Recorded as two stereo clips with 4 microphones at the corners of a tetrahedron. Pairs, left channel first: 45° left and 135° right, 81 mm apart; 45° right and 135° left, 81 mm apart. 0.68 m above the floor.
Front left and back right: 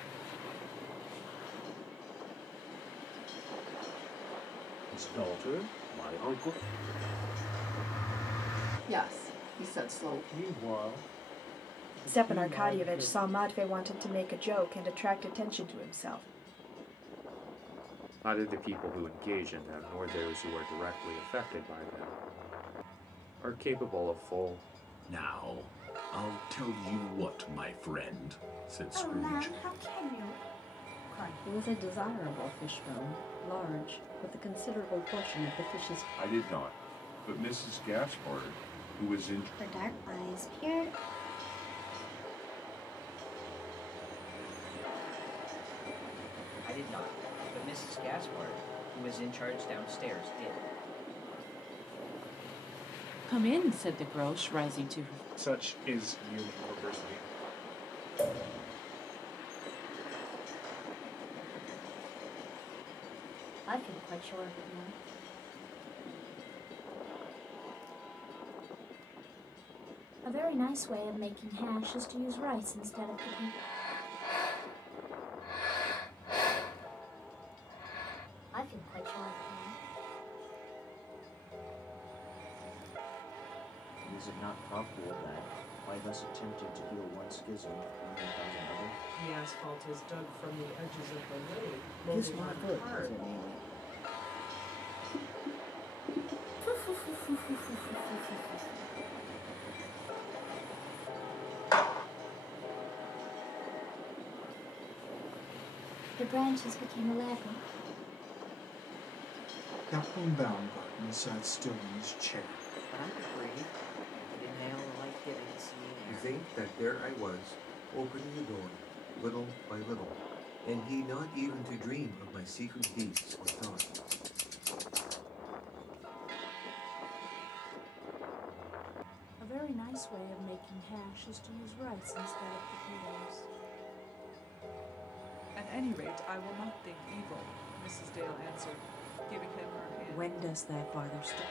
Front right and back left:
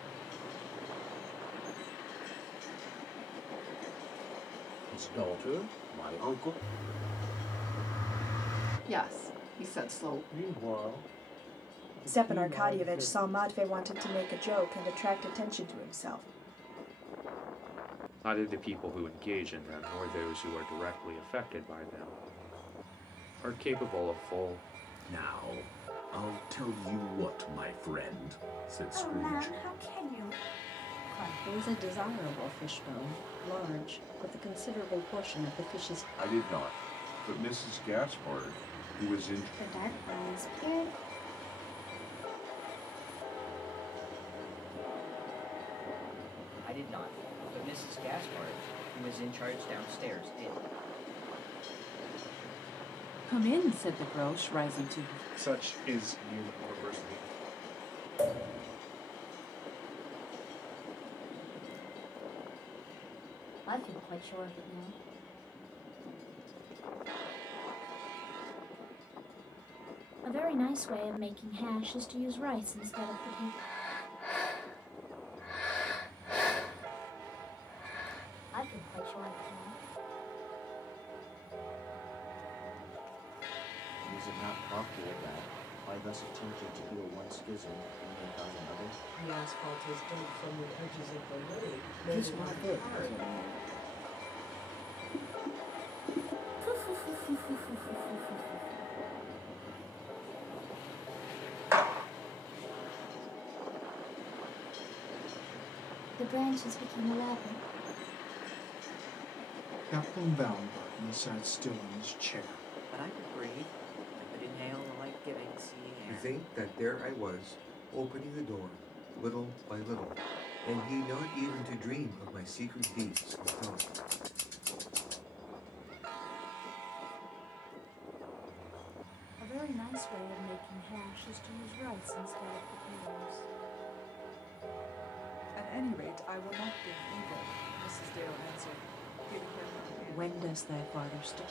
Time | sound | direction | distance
4.9 | a man speaking | 20° left | 1.8 m
6.6 | a bird | 5° left | 1.6 m
8.9 | a woman speaking | 125° right | 0.8 m
10.3 | a man speaking | 15° right | 1.1 m
12.1 | a woman speaking | 160° left | 0.6 m
18.2 | a man speaking | 155° right | 0.5 m
25.1 | a man speaking | 135° left | 1.0 m
28.9 | a woman speaking | 15° left | 2 m
31.4 | a woman speaking | 55° left | 0.7 m
36.2 | a man speaking | 5° left | 1.1 m
39.6 | a woman speaking | 35° right | 1.2 m
46.6 | a man speaking | 110° left | 1.0 m
53.3 | a woman speaking | 50° right | 0.7 m
55.4 | a man speaking | 160° left | 0.7 m
58.2 | a pop | straight ahead | 1.8 m
63.7 | a woman speaking | 40° right | 1.6 m
70.2 | a woman speaking | 160° right | 0.9 m
73.6 | breathing | 25° left | 1.4 m
78.5 | a woman speaking | 15° left | 1.9 m
84.0 | a man speaking | 25° left | 1.2 m
89.2 | a woman speaking | 45° right | 1.4 m
92.1 | a man speaking | 5° left | 0.5 m
95.1 | boiling | 70° right | 0.5 m
96.6 | laughter | 95° left | 0.9 m
101.7 | a gunshot | 80° left | 0.7 m
106.2 | a woman speaking | 35° right | 1.1 m
109.9 | a man speaking | 15° left | 0.9 m
112.9 | a man speaking | 80° left | 0.7 m
116.1 | a man speaking | 35° left | 1.6 m
122.8 | scissors | 10° left | 1.9 m
129.4 | a woman speaking | 80° left | 0.8 m
135.6 | a woman speaking | 35° right | 0.7 m
140.1 | a woman speaking | 25° left | 0.7 m